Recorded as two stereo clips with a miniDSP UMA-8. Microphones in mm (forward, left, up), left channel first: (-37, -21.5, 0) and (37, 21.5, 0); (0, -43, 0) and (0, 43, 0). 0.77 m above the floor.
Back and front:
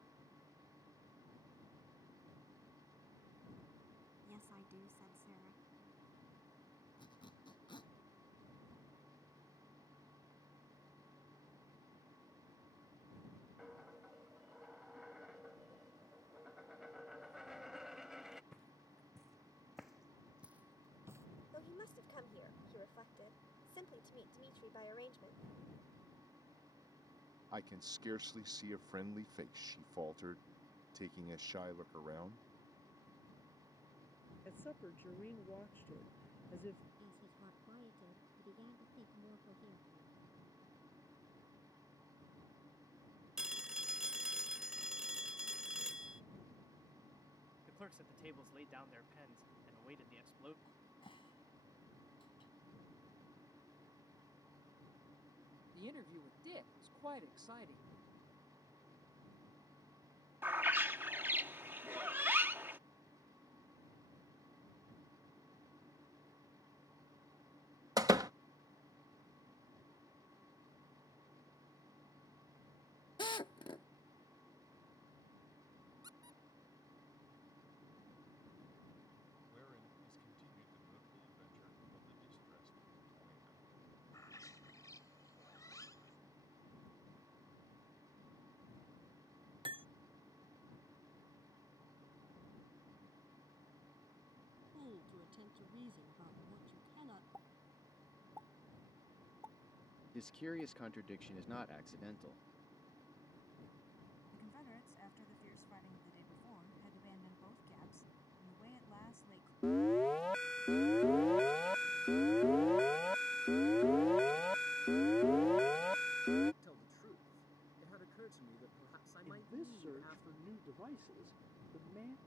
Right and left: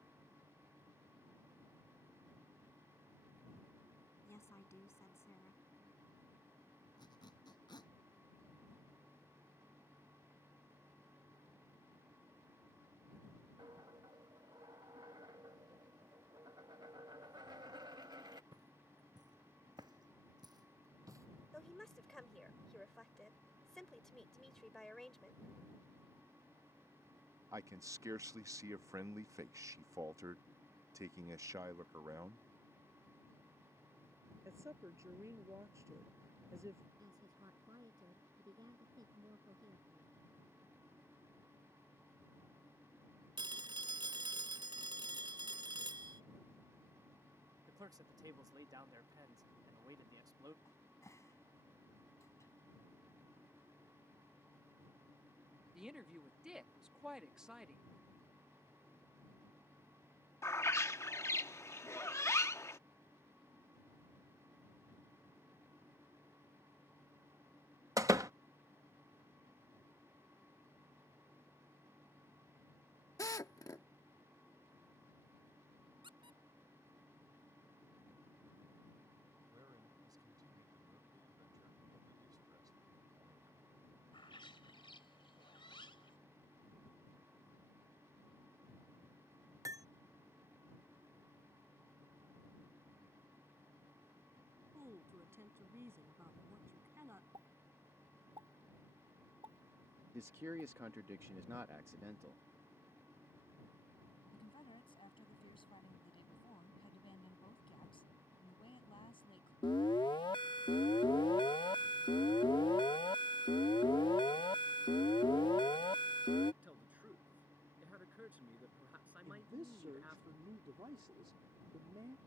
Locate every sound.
4.2 s a woman speaking: 30° right
7.0 s a zipper: 125° right
13.6 s a dropped coin: 115° left
18.5 s footsteps: 125° left; by 21.3 s 60° left
21.5 s a woman speaking: 175° right
27.5 s a man speaking: 50° left
34.5 s a woman speaking: 145° left
37.0 s a woman speaking: 50° left
43.4 s a phone ringing: 110° left
47.7 s a man speaking: 105° left
50.6 s a cupboard door: 145° right
55.7 s a woman speaking: 10° left
60.4 s a bird: 35° right
68.0 s a door slam: 55° left
73.2 s a drill: 135° right
76.0 s a squeak: 75° left
79.5 s a man speaking: 130° left
84.1 s a bird: 100° right
89.7 s cutlery clinking: 40° left
94.7 s a woman speaking: 30° left
97.3 s a pop: 95° left
100.1 s a man speaking: 130° left
104.3 s a woman speaking: 90° right
109.6 s an alarm: 65° right
116.6 s a man speaking: 165° left
119.2 s a man speaking: 100° left